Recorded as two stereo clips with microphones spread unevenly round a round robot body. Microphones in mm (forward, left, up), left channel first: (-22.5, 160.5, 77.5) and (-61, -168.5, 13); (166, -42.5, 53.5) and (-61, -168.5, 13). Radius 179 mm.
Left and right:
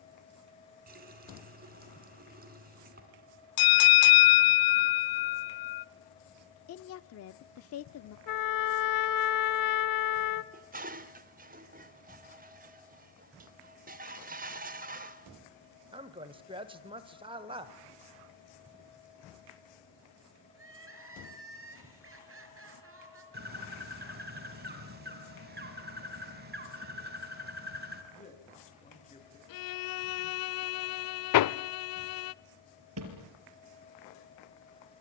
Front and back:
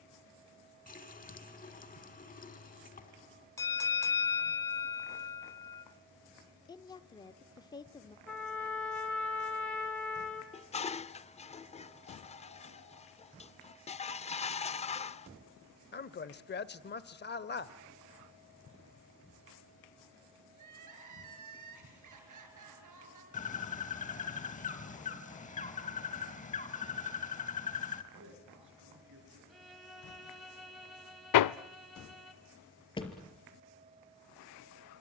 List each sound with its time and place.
0.9 s a running tap: 35° right, 3 m
3.6 s a bell: 115° left, 0.7 m
6.7 s a woman speaking: 110° left, 0.9 m
8.3 s a trumpet: 120° left, 1.8 m
10.5 s dishes clattering: 45° right, 0.8 m
15.9 s a man speaking: 25° right, 1.6 m
20.5 s crying: 150° right, 4.5 m
23.3 s a bird: 35° right, 2.5 m
28.1 s a man speaking: 155° left, 8 m
29.5 s a violin: 120° left, 0.6 m
31.3 s hammering: 35° left, 0.7 m
33.0 s a thud: 45° right, 4 m